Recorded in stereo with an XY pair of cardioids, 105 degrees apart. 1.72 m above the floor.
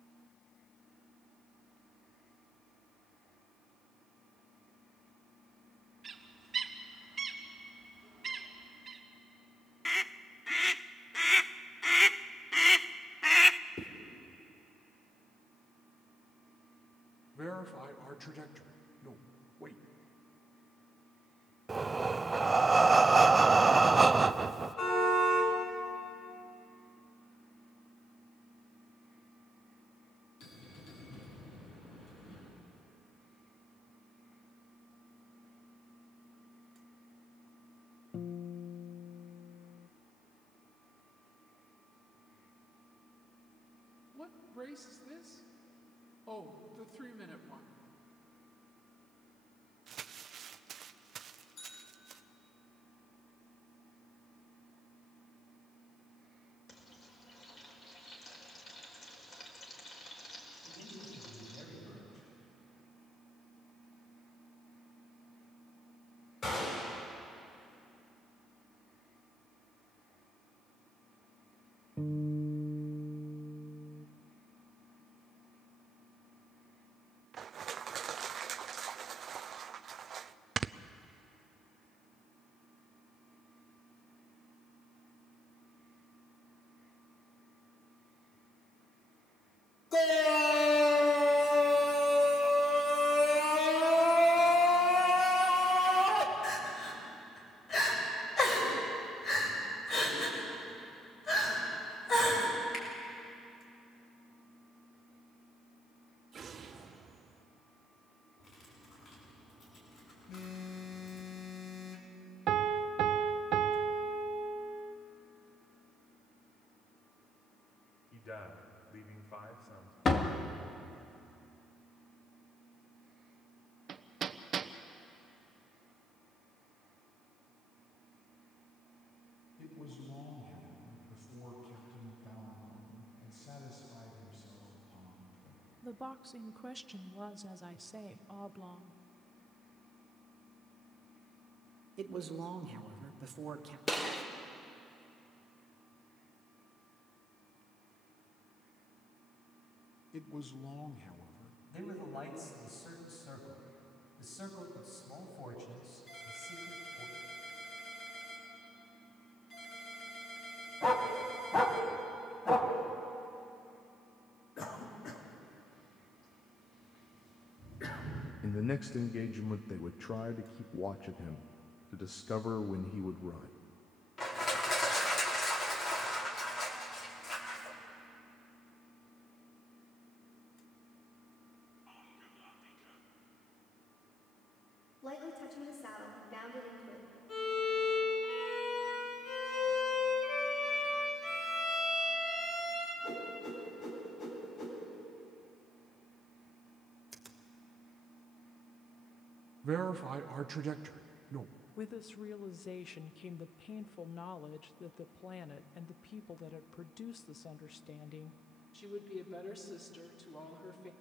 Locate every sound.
6.0 s a bird: 25° right, 2.5 m
9.8 s a scream: 10° left, 0.7 m
13.8 s a zipper: 55° left, 4 m
17.4 s a man speaking: 15° left, 2.5 m
21.7 s breathing: 20° right, 0.7 m
24.8 s a car horn: 45° left, 8.5 m
30.4 s a bell: 70° left, 9.5 m
38.1 s a guitar: 50° left, 0.5 m
44.1 s a woman speaking: 10° left, 3 m
49.9 s crumpling: 55° right, 1.0 m
51.6 s a bell: 60° left, 5.5 m
56.7 s frying: 40° left, 5.5 m
60.6 s a man speaking: 55° left, 9.5 m
66.4 s a gunshot: 45° left, 7.5 m
72.0 s a guitar: 10° right, 1.3 m
77.3 s crushing: 50° right, 0.6 m
80.6 s snoring: 35° right, 0.6 m
89.9 s a shout: 45° left, 4.5 m
96.4 s crying: 45° left, 6.5 m
102.7 s a finger snap: 60° left, 8.5 m
106.3 s an explosion: 40° right, 3 m
108.4 s cutlery clinking: 55° left, 9.5 m
110.3 s a phone buzzing: 60° left, 3 m
112.5 s a piano: 65° right, 1.0 m
118.1 s a man speaking: 55° left, 3.5 m
120.0 s a door slam: 45° left, 2 m
123.9 s hammering: 50° right, 1.1 m
129.6 s a man speaking: 60° left, 7 m
135.8 s a woman speaking: straight ahead, 1.1 m
142.0 s a man speaking: 55° right, 2.0 m
143.9 s a gunshot: 20° left, 3.5 m
150.1 s a man speaking: 40° left, 1.5 m
151.7 s a man speaking: 45° left, 9 m
156.1 s a ringtone: 60° left, 9 m
160.8 s a dog barking: 35° left, 4 m
164.6 s a cough: 65° left, 4 m
168.4 s a man speaking: 40° left, 0.9 m
174.2 s crushing: 40° left, 4 m
181.9 s whispering: 20° left, 4 m
185.0 s a woman speaking: 45° left, 5 m
187.3 s a violin: 55° left, 7.5 m
193.0 s a whoosh: 60° left, 7 m
197.1 s a finger snap: 5° right, 1.9 m
199.6 s a man speaking: 45° right, 1.2 m
201.8 s a woman speaking: 50° left, 0.9 m
208.7 s a woman speaking: 30° left, 4 m